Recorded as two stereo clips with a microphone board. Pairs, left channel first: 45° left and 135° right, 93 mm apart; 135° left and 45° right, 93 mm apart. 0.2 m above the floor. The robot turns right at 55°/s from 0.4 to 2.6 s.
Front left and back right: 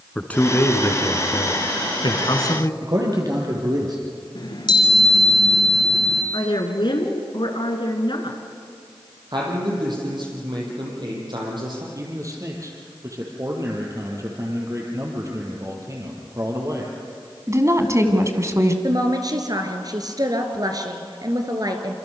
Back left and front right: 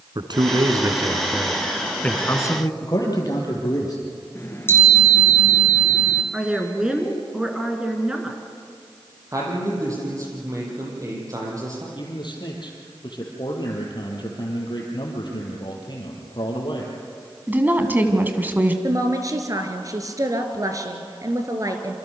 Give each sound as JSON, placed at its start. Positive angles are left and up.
{"t": 0.1, "sound": "a man speaking", "azimuth_deg": -25, "distance_m": 3.0}
{"t": 2.8, "sound": "a man speaking", "azimuth_deg": 180, "distance_m": 5.5}
{"t": 4.3, "sound": "a chime", "azimuth_deg": 75, "distance_m": 3.5}
{"t": 6.3, "sound": "a woman speaking", "azimuth_deg": 35, "distance_m": 3.0}
{"t": 9.3, "sound": "a man speaking", "azimuth_deg": -100, "distance_m": 8.0}
{"t": 11.9, "sound": "a man speaking", "azimuth_deg": 170, "distance_m": 5.0}
{"t": 17.5, "sound": "a woman speaking", "azimuth_deg": -105, "distance_m": 1.9}
{"t": 18.8, "sound": "a woman speaking", "azimuth_deg": -95, "distance_m": 3.0}